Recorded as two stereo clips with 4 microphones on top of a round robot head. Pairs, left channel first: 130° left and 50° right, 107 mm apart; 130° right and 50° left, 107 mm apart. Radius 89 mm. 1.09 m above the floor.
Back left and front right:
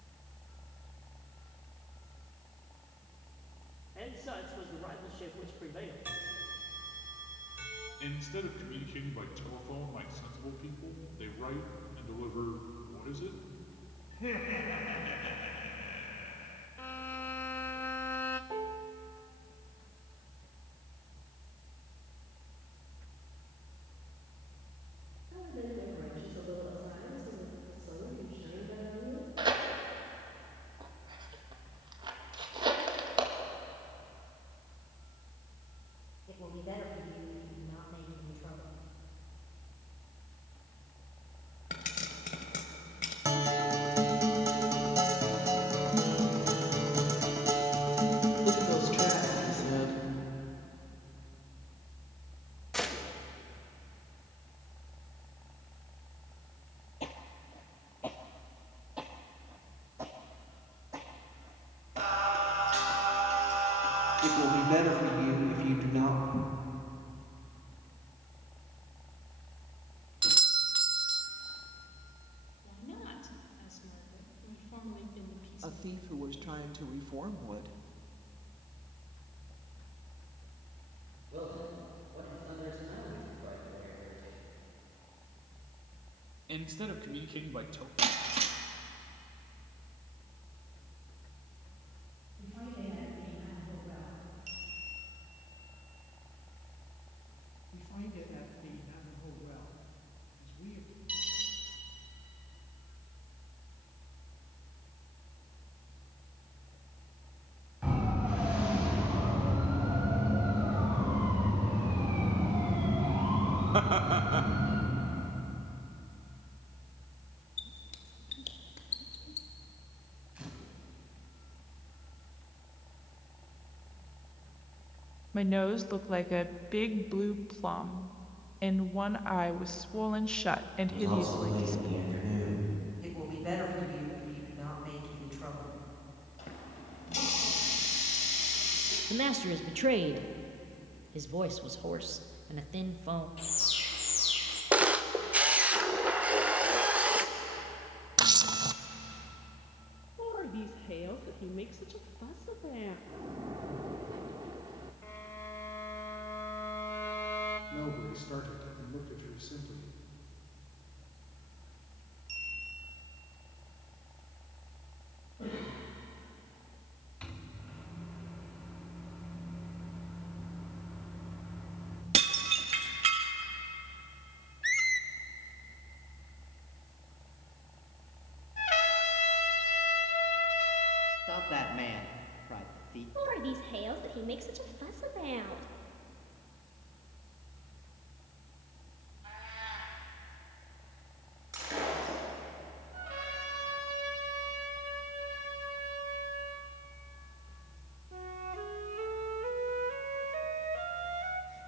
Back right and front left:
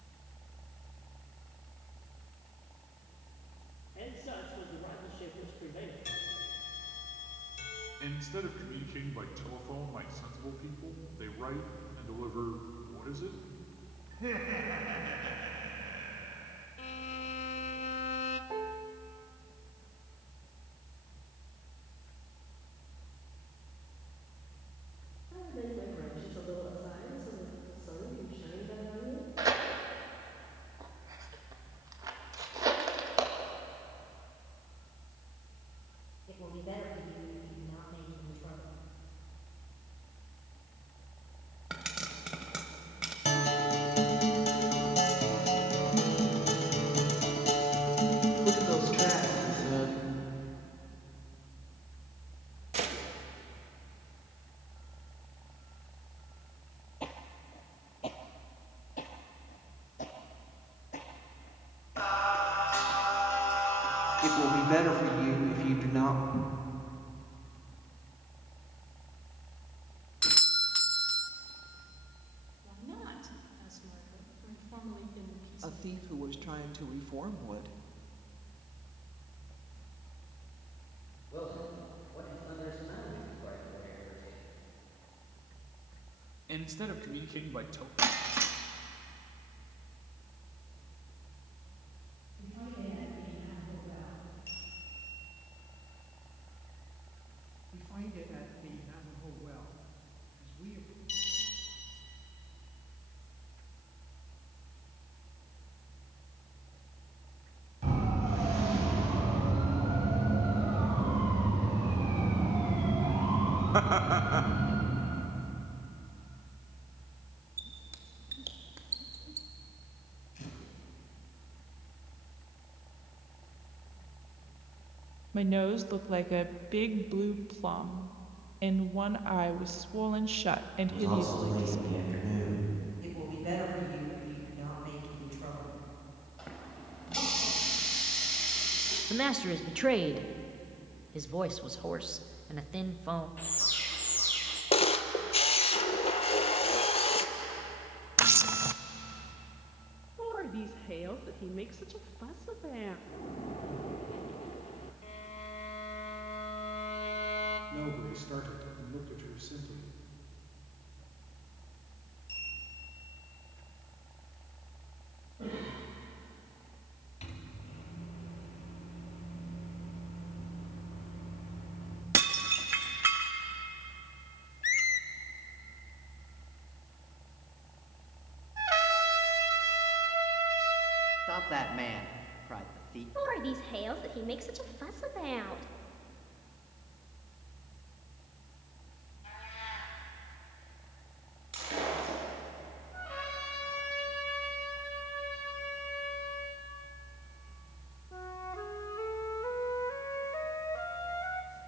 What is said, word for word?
Ersatz was ridership which prevailed. Instead of communicating by telephone like sensible people, they write and deliver, what is it? It will be better for you if you do not make any trouble. Look at those tracks, Elizabeth. It will be better for you if you do not. Why not? Asked Margaret, who had formerly been the peacekeeper. A thief who was trying to reform would. Well, tell me, what in thunder's time did you frighten away our heretic? Instead of communicating by telephone. We find it at the Navajo well. As we My nose looked like a big blue plum, and one eye was swollen shut and hideously. It was also late in the afternoon. It will be better for you if you do not make any trouble. The master is betrayed. His voice was hoarse and a thin foam. What are these tales that he makes such a fuss about? Mowgli started and looked at her simply. Stop that man, cried the thief. What are these tales that he makes such a fuss about?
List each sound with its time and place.
4.0 s a man speaking: 145° right, 3 m
6.0 s a bell: 125° right, 1.7 m
8.0 s a man speaking: 115° left, 3 m
14.1 s laughter: 100° left, 1.7 m
16.8 s a violin: 160° right, 0.6 m
18.5 s a piano: straight ahead, 1.1 m
25.3 s a woman speaking: 50° right, 4.5 m
29.4 s tearing paper: 5° right, 2 m
36.3 s a woman speaking: 175° left, 4.5 m
41.7 s a pop: 135° left, 1.3 m
43.2 s a guitar: 110° right, 1.1 m
48.4 s a woman speaking: 150° left, 4.5 m
52.7 s a gunshot: 45° left, 2 m
57.0 s footsteps: 150° left, 1.3 m; by 63.0 s 105° right, 4 m
62.0 s singing: 60° right, 4 m
64.2 s a woman speaking: 45° right, 3.5 m
66.3 s a cupboard door: 175° right, 1.0 m
70.2 s a doorbell: 50° right, 0.9 m
72.6 s a woman speaking: 110° left, 3 m
75.6 s a woman speaking: straight ahead, 1.3 m
81.3 s a man speaking: 65° right, 6 m
86.5 s a man speaking: 5° right, 1.7 m
88.0 s breaking glass: 20° right, 1.3 m
92.4 s a man speaking: 25° left, 9 m
94.5 s a clink: 60° right, 6 m
97.7 s a man speaking: 130° left, 2.5 m
101.1 s an alarm: 130° right, 3.5 m
107.8 s a siren: 30° left, 10 m; by 114.7 s 15° right, 10 m
113.7 s laughter: 10° right, 0.8 m
117.6 s a squeak: 115° left, 1.4 m
120.3 s a camera shutter: 130° right, 3 m
125.3 s a woman speaking: 50° left, 1.1 m
130.9 s a man speaking: 10° right, 8.5 m
133.0 s a woman speaking: 35° left, 7.5 m
136.4 s a running tap: 150° left, 4 m
139.1 s a man speaking: 30° right, 1.2 m
143.4 s an alarm: 155° left, 2.5 m
144.7 s a camera shutter: 125° right, 1.2 m
148.2 s a camera shutter: 10° right, 0.7 m
150.2 s a woman speaking: 145° left, 1.1 m
153.1 s a splash: 100° right, 0.8 m
155.0 s a violin: 160° right, 1.1 m
157.7 s a man speaking: 85° left, 3 m
162.3 s a clink: 60° right, 6 m
165.4 s a cough: 90° left, 6 m
167.2 s a microwave: 150° right, 2.5 m
172.1 s dishes clattering: 20° right, 1.3 m
174.6 s a squeak: 145° right, 0.6 m
178.6 s a trumpet: 110° left, 2 m
181.3 s a man speaking: 145° left, 1.8 m
183.2 s a woman speaking: 35° right, 1.9 m
189.2 s a cat meowing: 95° right, 4 m
191.5 s breaking glass: 10° left, 7.5 m
192.9 s a trumpet: 55° right, 7 m
198.1 s a flute: 65° right, 0.9 m